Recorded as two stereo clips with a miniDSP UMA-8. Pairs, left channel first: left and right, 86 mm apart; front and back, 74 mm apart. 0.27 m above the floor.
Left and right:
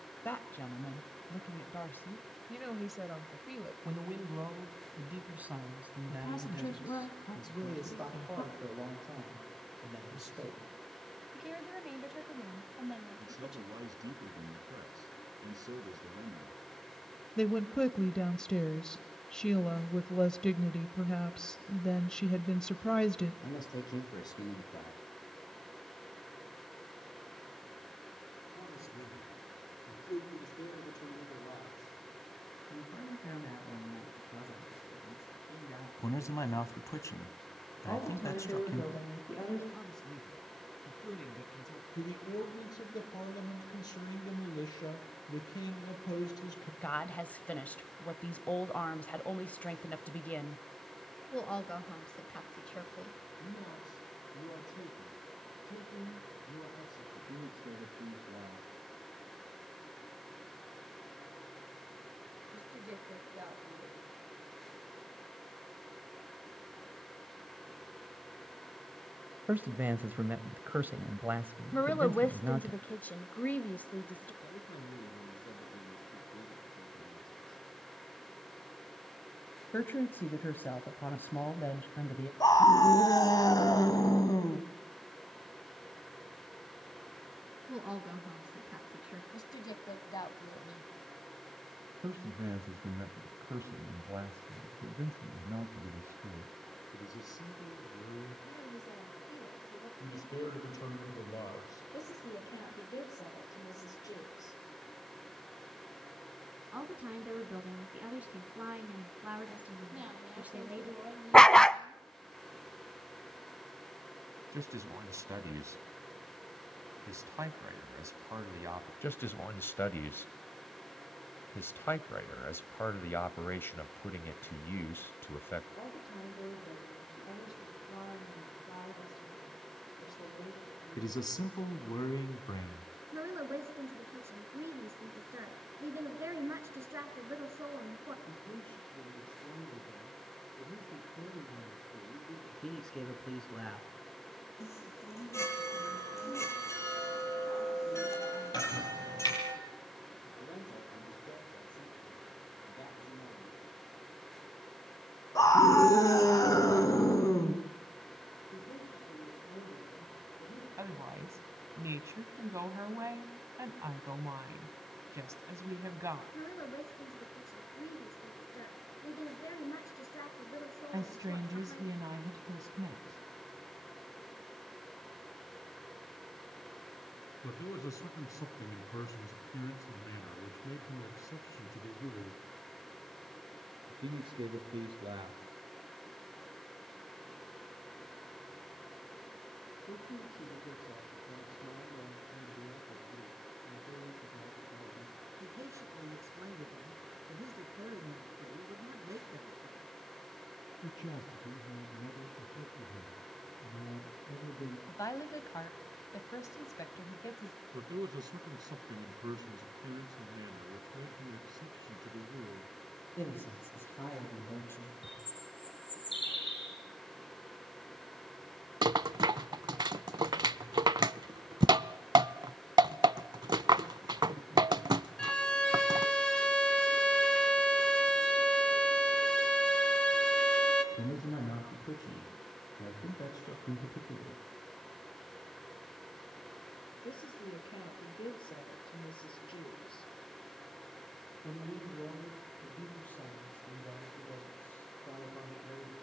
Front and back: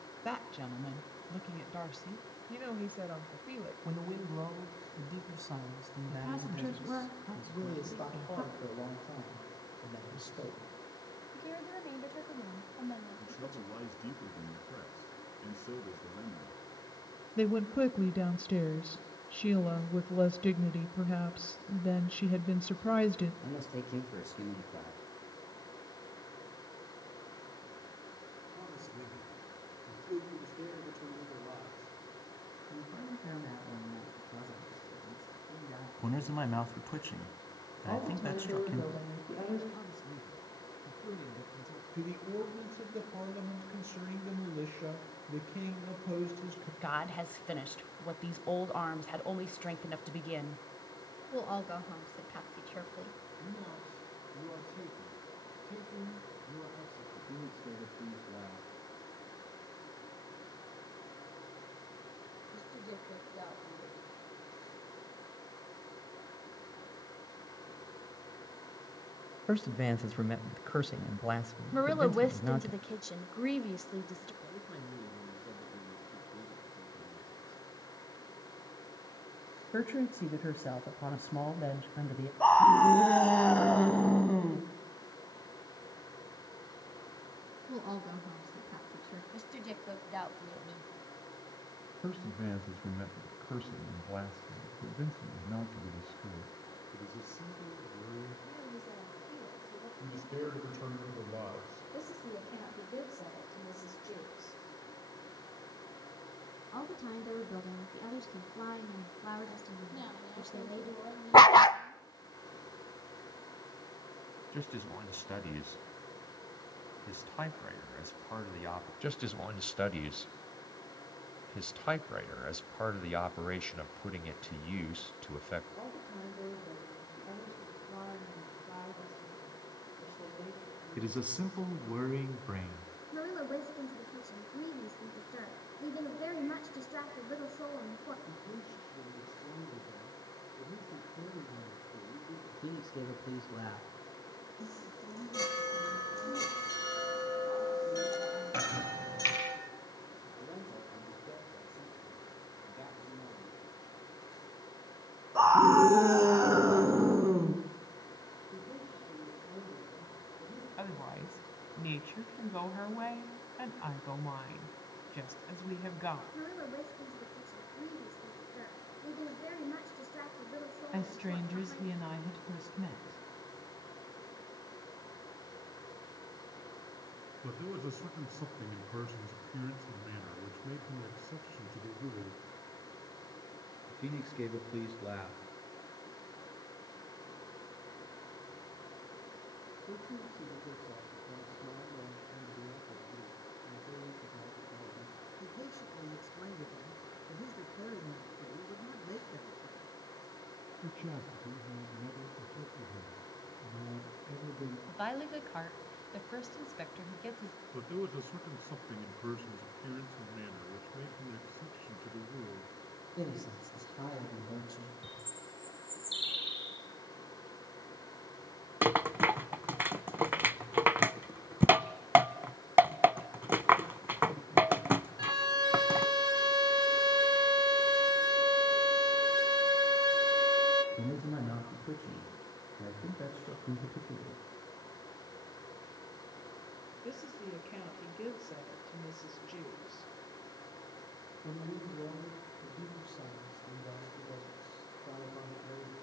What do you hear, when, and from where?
0.2 s a woman speaking: 85° left, 1.0 m
2.5 s a woman speaking: 175° right, 0.9 m
3.9 s a man speaking: 155° right, 2 m
6.1 s a woman speaking: 115° left, 2.5 m
7.4 s a man speaking: 5° right, 7.5 m
11.3 s a woman speaking: 5° right, 1.6 m
13.2 s a man speaking: 55° right, 2.5 m
17.4 s a woman speaking: 25° left, 0.9 m
23.4 s a man speaking: 55° left, 5 m
28.6 s a man speaking: 135° left, 5.5 m
30.3 s a man speaking: 130° left, 7 m
32.7 s a man speaking: 35° left, 4 m
36.0 s a man speaking: 50° left, 1.5 m
37.9 s a woman speaking: 30° left, 8 m
39.7 s a man speaking: 5° left, 2 m
41.9 s a man speaking: 125° left, 4.5 m
46.8 s a woman speaking: 45° left, 1.0 m
51.3 s a woman speaking: 30° left, 1.4 m
53.4 s a man speaking: 70° left, 3 m
57.2 s a man speaking: 105° right, 3.5 m
62.5 s a woman speaking: 20° right, 5 m
69.5 s a man speaking: 85° right, 1.0 m
71.7 s a woman speaking: 80° left, 0.9 m
74.4 s a man speaking: 75° left, 3.5 m
79.7 s a woman speaking: 40° left, 1.3 m
82.4 s a scream: 65° left, 2 m
87.7 s a woman speaking: 170° right, 2.5 m
89.3 s a woman speaking: 100° left, 1.8 m
92.0 s a man speaking: 80° right, 1.4 m
96.9 s a man speaking: 50° left, 3.5 m
98.5 s a woman speaking: 45° left, 5 m
100.0 s a man speaking: 130° left, 7.5 m
101.9 s a woman speaking: 45° left, 7 m
106.7 s a woman speaking: 20° right, 2.5 m
109.9 s a woman speaking: 10° right, 8 m
111.3 s a dog barking: 10° left, 0.5 m
114.5 s a man speaking: 50° right, 2 m
119.0 s a man speaking: 65° left, 1.0 m
125.7 s a woman speaking: 60° left, 9.5 m
131.0 s a man speaking: 115° left, 2 m
133.1 s a woman speaking: 30° right, 4 m
138.3 s a man speaking: 20° left, 5 m
142.5 s a man speaking: 5° left, 3 m
144.6 s a chime: 35° left, 5.5 m
148.5 s chopping: 50° left, 7 m
150.2 s a man speaking: 60° left, 9 m
155.3 s a scream: 135° left, 3 m
158.5 s a man speaking: 90° left, 10 m
160.8 s a woman speaking: 50° right, 2 m
166.3 s a woman speaking: 45° left, 3.5 m
170.9 s a woman speaking: 105° right, 1.9 m
177.4 s a man speaking: 135° left, 3.5 m
183.9 s a man speaking: 80° right, 3.5 m
189.9 s a woman speaking: 60° left, 5.5 m
195.4 s a man speaking: 40° right, 3.5 m
200.8 s a man speaking: 110° left, 2.5 m
204.9 s a woman speaking: 90° left, 1.6 m
207.7 s a man speaking: 120° right, 2.5 m
213.2 s a man speaking: 25° left, 8.5 m
215.0 s a bird: 90° left, 6.5 m
218.8 s a rattle: 120° right, 0.6 m
225.2 s a violin: 170° left, 2.5 m
230.9 s a man speaking: 55° left, 4.5 m
237.0 s a woman speaking: 85° left, 5.5 m
241.4 s a man speaking: 20° left, 8.5 m